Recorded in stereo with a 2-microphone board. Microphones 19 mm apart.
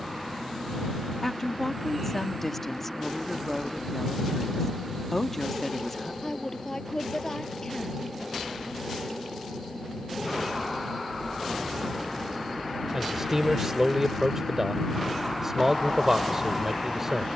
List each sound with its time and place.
1.2 s a woman speaking: 15° left (ahead or behind)
6.2 s a woman speaking: 30° left (ahead or behind)
12.9 s a man speaking: 25° right (ahead or behind)